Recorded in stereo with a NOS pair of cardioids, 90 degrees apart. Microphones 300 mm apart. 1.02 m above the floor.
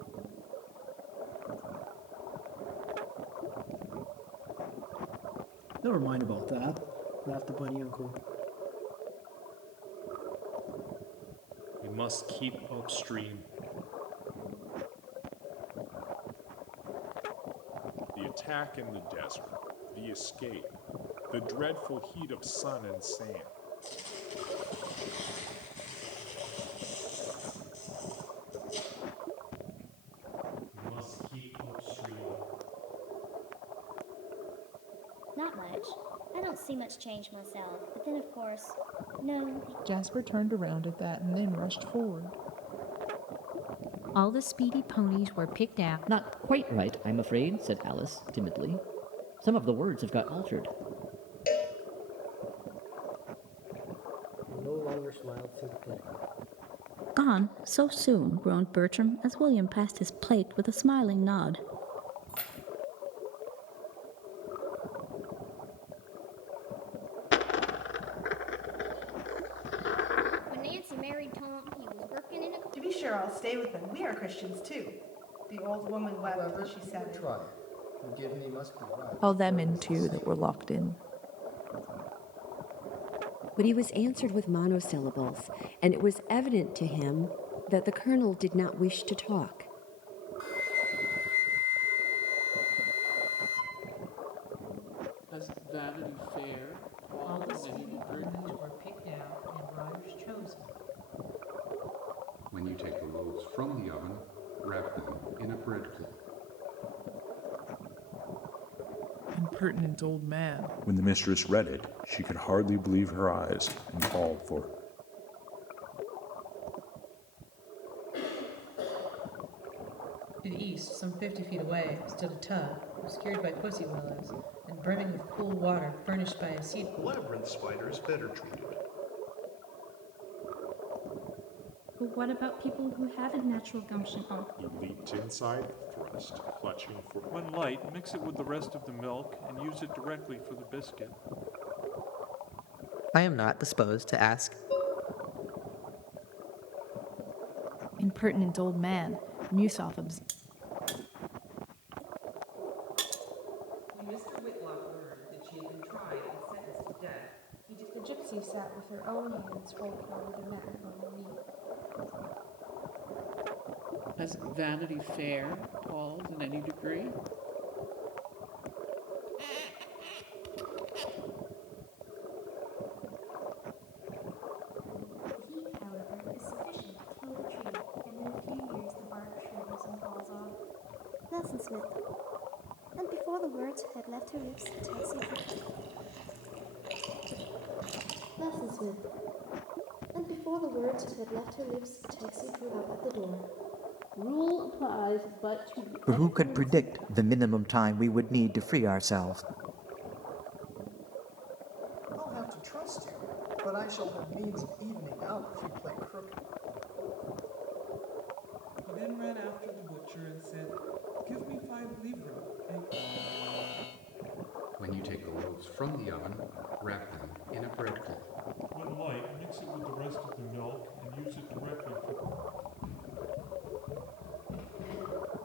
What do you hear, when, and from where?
5.8 s a man speaking: 60° right, 1.8 m; by 8.2 s 10° left, 2.5 m
11.8 s a man speaking: 45° right, 1.6 m
18.2 s a man speaking: 55° left, 1.4 m
23.8 s tearing paper: 25° left, 9 m
30.7 s a man speaking: 40° right, 8.5 m
35.4 s a woman speaking: 20° right, 2.5 m
39.9 s a woman speaking: 15° right, 1.0 m
44.1 s a woman speaking: 60° left, 0.9 m
46.1 s a man speaking: 25° right, 0.8 m
51.5 s a cowbell: 30° left, 4.5 m
54.5 s a man speaking: 5° left, 3 m
57.2 s a woman speaking: 45° right, 0.7 m
62.3 s keys jangling: 5° left, 4 m
67.3 s a dropped coin: 40° left, 1.3 m
70.5 s a woman speaking: 30° right, 2.5 m
72.8 s a woman speaking: straight ahead, 7.5 m
76.3 s a man speaking: 10° left, 6.5 m
79.2 s a woman speaking: straight ahead, 0.9 m
83.6 s a woman speaking: 30° left, 0.7 m
90.4 s a flute: 45° left, 4.5 m
95.3 s a woman speaking: 15° left, 3 m
97.2 s a woman speaking: 60° left, 6 m
102.5 s a man speaking: 70° right, 3 m
109.3 s a woman speaking: 50° right, 0.8 m
110.9 s a man speaking: 10° left, 1.5 m
113.7 s a microwave: 10° left, 2.5 m
118.1 s a cough: 65° left, 7 m
120.4 s a woman speaking: 35° right, 4.5 m
127.0 s a man speaking: 65° left, 4.5 m
132.0 s a woman speaking: 45° right, 1.8 m
134.6 s a man speaking: 60° right, 2.5 m
137.3 s a man speaking: straight ahead, 1.7 m
143.1 s a man speaking: 65° left, 0.8 m
144.7 s dishes clattering: 20° left, 1.9 m
148.0 s a woman speaking: straight ahead, 0.6 m
150.3 s a crack: 45° right, 1.4 m
153.9 s a woman speaking: 65° right, 5.5 m
157.9 s a woman speaking: 15° right, 5.5 m
164.2 s a woman speaking: 25° right, 1.8 m
169.3 s a squeak: 55° right, 2.5 m
175.4 s a woman speaking: 10° left, 8.5 m
181.3 s a woman speaking: 10° right, 2 m
184.4 s chewing: 65° right, 5 m
188.4 s a woman speaking: 15° right, 3.5 m
194.2 s a woman speaking: 15° left, 2.5 m
196.1 s a man speaking: 10° right, 1.0 m
202.2 s a woman speaking: 10° right, 5.5 m
208.9 s a woman speaking: 40° right, 6.5 m
212.9 s a buzzer: 45° left, 3 m
214.8 s a man speaking: 50° left, 4.5 m
218.7 s a man speaking: 25° left, 9 m
222.2 s running footsteps: 65° left, 6.5 m